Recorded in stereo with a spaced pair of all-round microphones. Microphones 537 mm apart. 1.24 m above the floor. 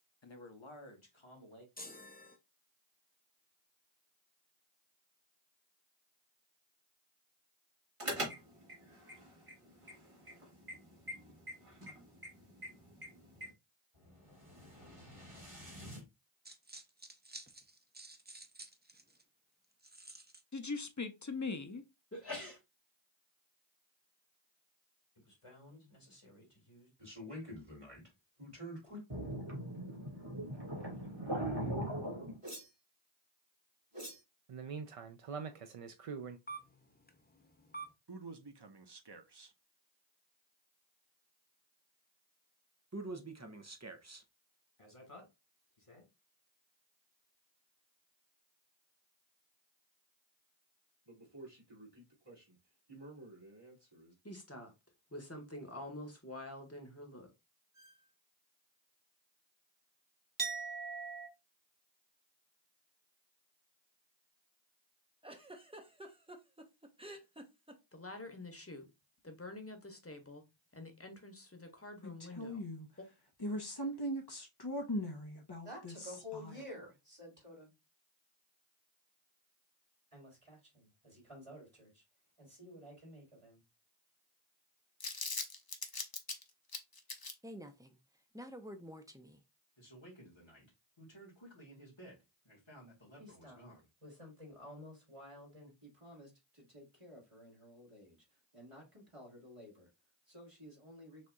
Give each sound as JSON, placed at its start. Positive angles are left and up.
{"t": 0.2, "sound": "a man speaking", "side_deg": 55, "distance_m": 0.7}
{"t": 1.8, "sound": "a chime", "side_deg": 20, "distance_m": 0.6}
{"t": 8.0, "sound": "an alarm", "side_deg": -70, "distance_m": 1.6}
{"t": 13.9, "sound": "an explosion", "side_deg": -75, "distance_m": 2.5}
{"t": 16.4, "sound": "a dropped coin", "side_deg": -20, "distance_m": 0.5}
{"t": 20.5, "sound": "a woman speaking", "side_deg": 35, "distance_m": 0.5}
{"t": 22.1, "sound": "a sneeze", "side_deg": 25, "distance_m": 1.5}
{"t": 25.1, "sound": "a man speaking", "side_deg": 70, "distance_m": 2.5}
{"t": 27.0, "sound": "a man speaking", "side_deg": -85, "distance_m": 3.0}
{"t": 29.1, "sound": "a splash", "side_deg": -55, "distance_m": 2.5}
{"t": 32.4, "sound": "a whoosh", "side_deg": -60, "distance_m": 3.0}
{"t": 34.5, "sound": "a man speaking", "side_deg": -80, "distance_m": 0.6}
{"t": 36.5, "sound": "a camera shutter", "side_deg": 20, "distance_m": 0.6}
{"t": 38.1, "sound": "a man speaking", "side_deg": -50, "distance_m": 0.7}
{"t": 42.9, "sound": "a man speaking", "side_deg": -30, "distance_m": 0.7}
{"t": 44.8, "sound": "a man speaking", "side_deg": 75, "distance_m": 1.8}
{"t": 51.0, "sound": "a man speaking", "side_deg": -85, "distance_m": 2.5}
{"t": 54.2, "sound": "a woman speaking", "side_deg": 25, "distance_m": 1.2}
{"t": 57.7, "sound": "a squeak", "side_deg": -65, "distance_m": 3.0}
{"t": 60.4, "sound": "a clink", "side_deg": -40, "distance_m": 0.9}
{"t": 65.2, "sound": "a giggle", "side_deg": -10, "distance_m": 0.7}
{"t": 67.9, "sound": "a woman speaking", "side_deg": 25, "distance_m": 0.7}
{"t": 72.0, "sound": "a woman speaking", "side_deg": 45, "distance_m": 0.8}
{"t": 75.6, "sound": "a woman speaking", "side_deg": -80, "distance_m": 3.5}
{"t": 80.1, "sound": "a man speaking", "side_deg": -85, "distance_m": 3.5}
{"t": 85.0, "sound": "crumpling", "side_deg": 45, "distance_m": 0.7}
{"t": 87.4, "sound": "a woman speaking", "side_deg": -5, "distance_m": 0.6}
{"t": 89.8, "sound": "a man speaking", "side_deg": 55, "distance_m": 1.8}
{"t": 93.2, "sound": "a woman speaking", "side_deg": -90, "distance_m": 3.5}
{"t": 95.8, "sound": "a man speaking", "side_deg": -75, "distance_m": 2.0}